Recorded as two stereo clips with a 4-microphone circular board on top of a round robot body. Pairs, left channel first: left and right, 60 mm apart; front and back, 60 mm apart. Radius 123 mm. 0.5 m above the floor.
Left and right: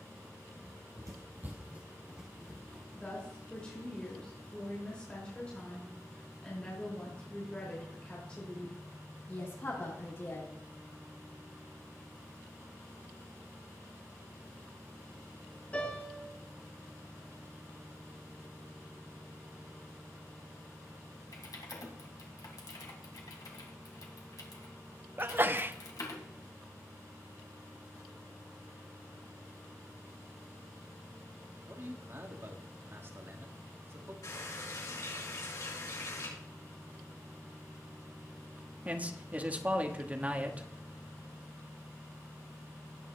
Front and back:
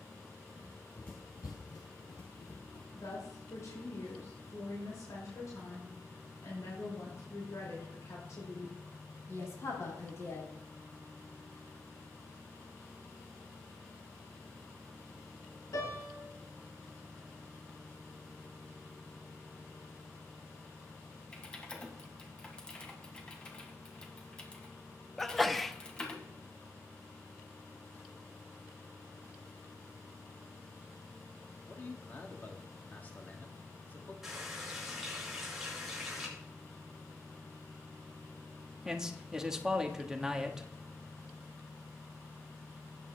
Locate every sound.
0.6 s running footsteps: 135° right, 0.8 m; by 2.8 s 10° right, 3 m
2.9 s a woman speaking: 20° left, 4 m
9.3 s a woman speaking: 40° left, 6.5 m
15.7 s a piano: 25° left, 5.5 m
21.3 s typing on a keyboard: 75° left, 1.8 m
25.2 s a sneeze: 85° right, 0.7 m
31.7 s a man speaking: 50° right, 1.9 m
34.2 s a running tap: 95° left, 5 m
38.9 s a man speaking: 110° right, 1.2 m